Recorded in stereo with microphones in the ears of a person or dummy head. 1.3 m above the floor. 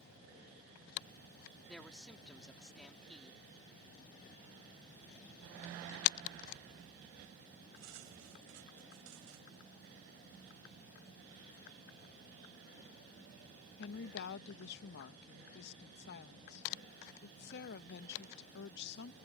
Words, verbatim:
There were symptoms of a stampede. Henry bowed to this remark in a distant silence, but Sarah ventured to urge something.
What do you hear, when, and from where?
1.7 s a man speaking: 5° left (ahead or behind)
7.7 s cutlery clinking: 75° right (ahead or behind)
13.8 s a woman speaking: 55° left (ahead or behind)